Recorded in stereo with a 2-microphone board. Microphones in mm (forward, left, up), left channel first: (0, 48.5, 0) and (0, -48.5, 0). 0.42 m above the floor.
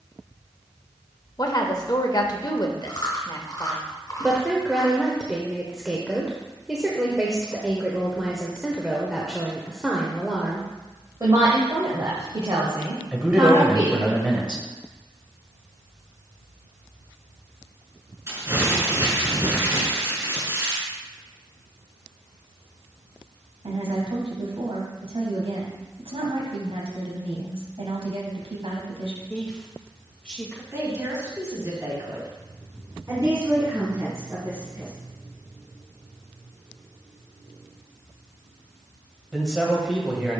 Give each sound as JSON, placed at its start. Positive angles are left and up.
{"t": 1.4, "sound": "a woman speaking", "side_deg": 45, "distance_m": 1.0}
{"t": 2.9, "sound": "chewing", "side_deg": 35, "distance_m": 2.0}
{"t": 4.2, "sound": "a woman speaking", "side_deg": -5, "distance_m": 1.0}
{"t": 11.2, "sound": "a woman speaking", "side_deg": -40, "distance_m": 1.4}
{"t": 13.1, "sound": "a man speaking", "side_deg": -10, "distance_m": 1.8}
{"t": 18.3, "sound": "crumpling", "side_deg": -25, "distance_m": 1.9}
{"t": 23.6, "sound": "a woman speaking", "side_deg": -70, "distance_m": 2.0}
{"t": 29.3, "sound": "a woman speaking", "side_deg": 10, "distance_m": 1.7}
{"t": 30.7, "sound": "a woman speaking", "side_deg": -30, "distance_m": 3.0}
{"t": 33.1, "sound": "a woman speaking", "side_deg": -30, "distance_m": 4.0}
{"t": 39.3, "sound": "a man speaking", "side_deg": -5, "distance_m": 2.0}